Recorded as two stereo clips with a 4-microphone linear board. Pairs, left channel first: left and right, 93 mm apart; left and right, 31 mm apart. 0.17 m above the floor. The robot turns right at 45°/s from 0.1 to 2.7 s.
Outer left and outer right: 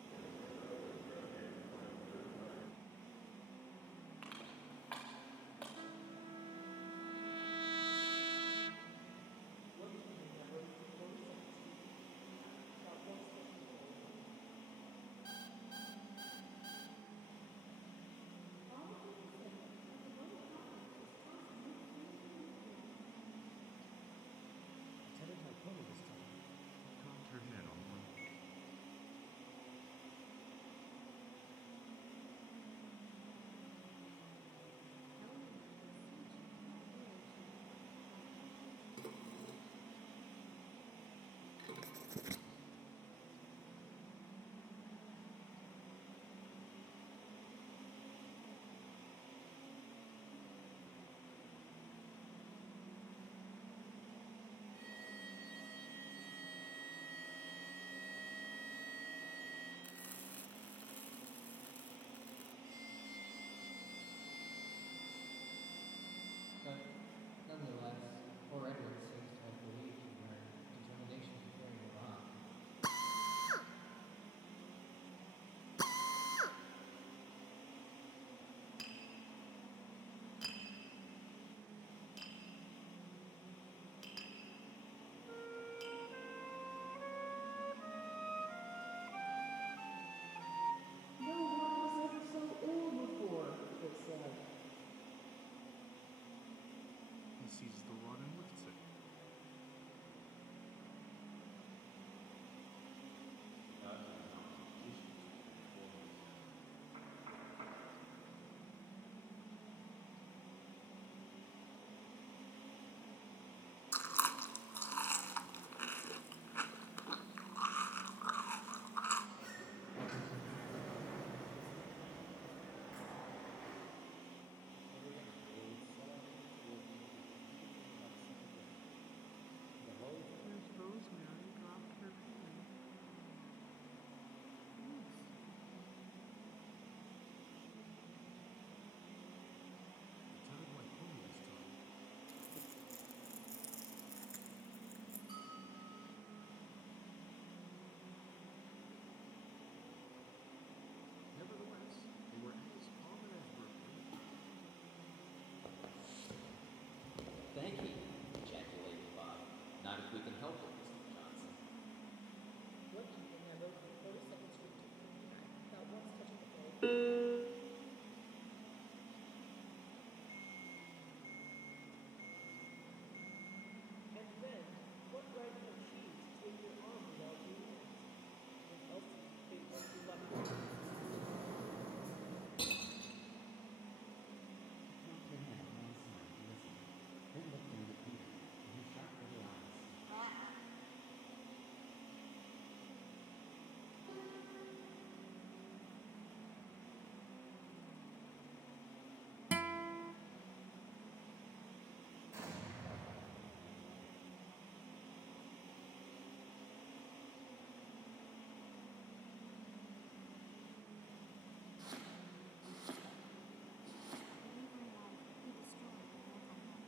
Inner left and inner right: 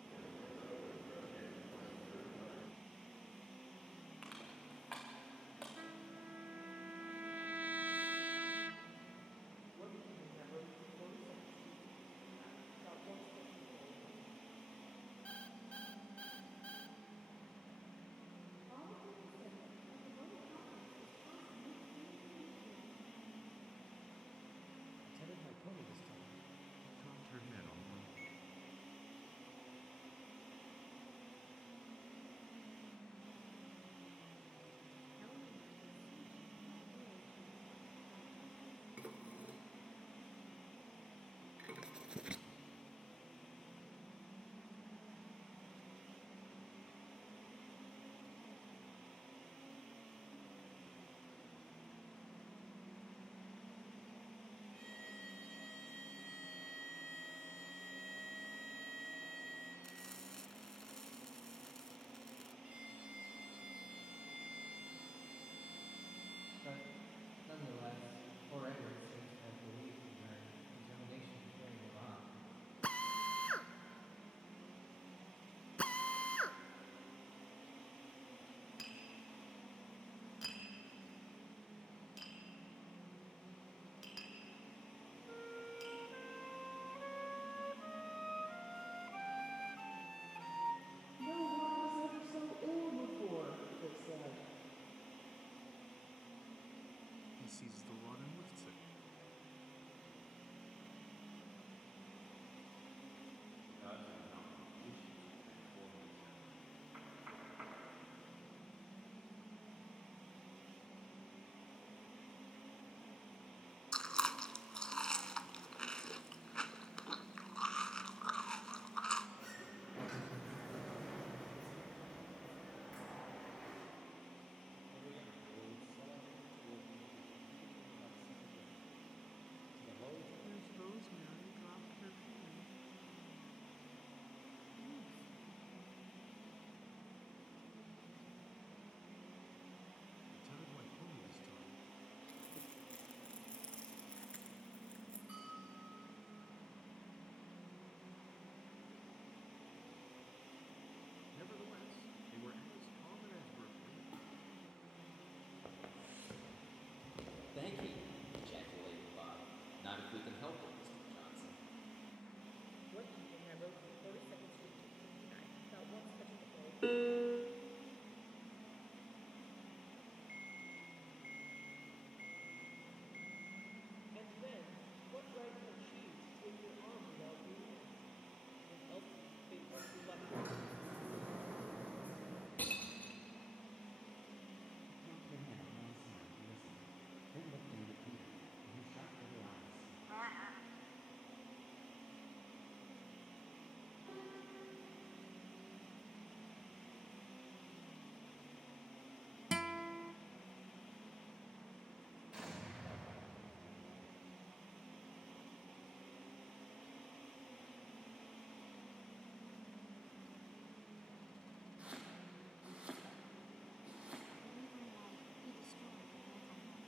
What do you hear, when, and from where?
4.2 s crushing: 10° left (ahead or behind), 6 m
5.8 s a trumpet: 65° right (ahead or behind), 0.9 m
9.8 s a woman speaking: 70° right (ahead or behind), 8 m
15.2 s an alarm clock: 45° left (ahead or behind), 0.8 m
18.7 s a woman speaking: 60° right (ahead or behind), 6.5 m
25.0 s a man speaking: 30° right (ahead or behind), 3 m
26.8 s a man speaking: 10° right (ahead or behind), 2.5 m
28.2 s a microwave: 10° left (ahead or behind), 2.5 m
35.1 s a woman speaking: 50° right (ahead or behind), 2.5 m
39.0 s dishes clattering: 60° right (ahead or behind), 1.6 m
41.8 s writing: 35° right (ahead or behind), 1.0 m
54.7 s a violin: 20° left (ahead or behind), 6.5 m
59.8 s frying: 20° left (ahead or behind), 0.5 m
62.6 s a violin: 40° right (ahead or behind), 4 m
66.6 s a man speaking: 75° right (ahead or behind), 6.5 m
72.8 s a drill: 45° left (ahead or behind), 0.7 m
78.8 s tapping: centre (ahead or behind), 3 m
85.3 s a flute: 10° left (ahead or behind), 0.9 m
91.2 s a woman speaking: 45° right (ahead or behind), 5 m
97.4 s a man speaking: 10° left (ahead or behind), 1.1 m
103.7 s a man speaking: 80° right, 8.5 m
106.9 s knocking: 70° right (ahead or behind), 10 m
113.9 s chewing: 25° left (ahead or behind), 0.7 m
119.4 s a sliding door: 10° left (ahead or behind), 8 m
124.9 s a man speaking: 20° right (ahead or behind), 4.5 m
130.4 s a woman speaking: 15° right (ahead or behind), 1.3 m
134.8 s a woman speaking: 45° left (ahead or behind), 1.6 m
140.3 s a man speaking: 25° right (ahead or behind), 1.6 m
142.3 s crumpling: 35° left (ahead or behind), 2 m
145.3 s a bell: 60° right (ahead or behind), 6.5 m
151.3 s a man speaking: 50° left (ahead or behind), 1.8 m
154.1 s a splash: 50° right (ahead or behind), 5 m
155.7 s footsteps: 70° right (ahead or behind), 4.5 m; by 158.6 s 35° right (ahead or behind), 5.5 m
157.6 s a man speaking: 10° left (ahead or behind), 5.5 m
162.9 s a woman speaking: 55° left (ahead or behind), 3 m
166.8 s a piano: 10° left (ahead or behind), 0.7 m
170.3 s an alarm clock: 45° right (ahead or behind), 1.1 m
174.1 s a woman speaking: 25° left (ahead or behind), 3.5 m
179.7 s a sliding door: 75° right (ahead or behind), 5 m
182.6 s breaking glass: 60° left (ahead or behind), 2.5 m
184.9 s a man speaking: 25° left (ahead or behind), 3.5 m
190.1 s a cat meowing: 85° right, 1.2 m
194.1 s a piano: 65° right (ahead or behind), 8 m
199.5 s a guitar: 15° right (ahead or behind), 0.6 m
202.3 s an explosion: 30° right (ahead or behind), 4.5 m
211.8 s chopping: 45° right (ahead or behind), 5 m
214.3 s a woman speaking: 25° left (ahead or behind), 1.1 m